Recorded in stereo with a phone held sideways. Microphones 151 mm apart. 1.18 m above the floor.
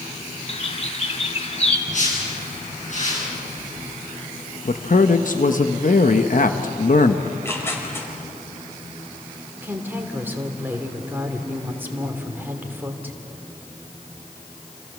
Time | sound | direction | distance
0.5 | a bird | 45° left (ahead or behind) | 1.7 m
1.9 | a whoosh | 55° left (ahead or behind) | 10 m
4.7 | a man speaking | 60° left (ahead or behind) | 1.2 m
7.3 | tearing paper | 15° left (ahead or behind) | 5 m
9.6 | a woman speaking | 15° right (ahead or behind) | 3 m